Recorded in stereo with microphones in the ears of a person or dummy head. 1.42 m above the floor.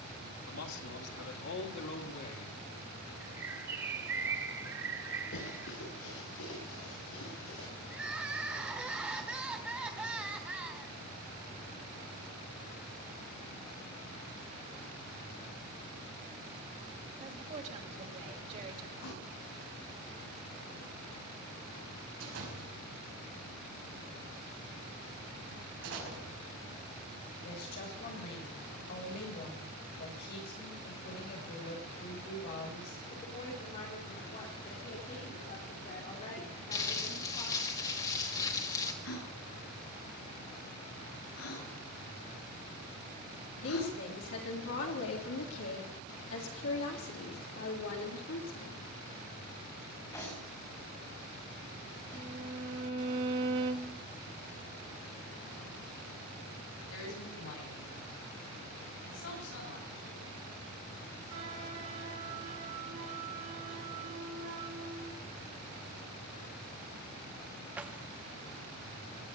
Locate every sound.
0.5 s a man speaking: 75° left (ahead or behind), 2.5 m; by 2.6 s 50° left (ahead or behind), 3.5 m
3.2 s a bird: 20° right (ahead or behind), 2.5 m
5.3 s running footsteps: 70° left (ahead or behind), 8 m; by 7.7 s 80° left, 11 m
7.9 s crying: 10° right (ahead or behind), 1.3 m
17.2 s a woman speaking: 45° right (ahead or behind), 3 m
19.0 s a thud: 60° left (ahead or behind), 5 m
22.2 s a door slam: 70° right (ahead or behind), 6 m
27.4 s a woman speaking: 50° left (ahead or behind), 7.5 m
33.1 s a woman speaking: 40° left (ahead or behind), 3.5 m
36.7 s crumpling: 25° left (ahead or behind), 2 m
39.0 s a gasp: 85° left, 7.5 m
43.6 s a woman speaking: 80° left, 4 m
50.1 s cutlery clinking: 15° left (ahead or behind), 6 m
52.1 s a violin: 25° right (ahead or behind), 0.8 m
56.9 s a woman speaking: 75° left (ahead or behind), 9 m
61.3 s a flute: 65° right (ahead or behind), 4.5 m
67.8 s keys jangling: 10° right (ahead or behind), 0.7 m